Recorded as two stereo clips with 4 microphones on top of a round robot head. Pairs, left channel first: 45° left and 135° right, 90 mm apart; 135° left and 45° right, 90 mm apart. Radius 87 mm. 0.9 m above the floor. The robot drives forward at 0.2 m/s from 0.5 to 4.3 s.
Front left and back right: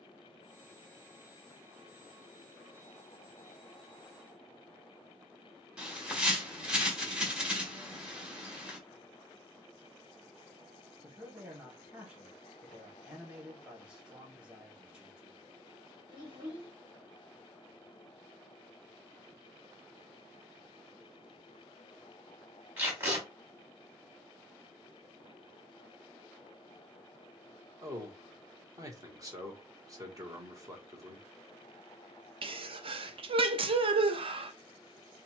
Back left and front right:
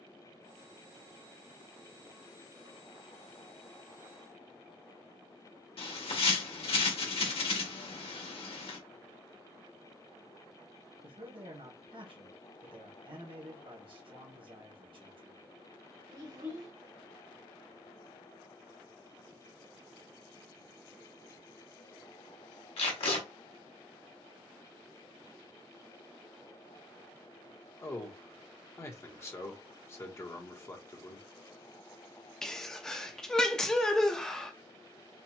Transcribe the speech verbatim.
To show they are not passionate, but they are animated by the strong desire to change the world. Oh, I think so, said Durham reflectively.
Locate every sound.
5.8 s a bird: 145° left, 1.4 m
11.0 s a man speaking: 55° right, 1.7 m
16.1 s a child speaking: 95° right, 2 m
22.8 s tape being pulled: 155° left, 1.4 m
27.8 s a man speaking: 175° right, 1.3 m
32.4 s a sneeze: 140° right, 0.7 m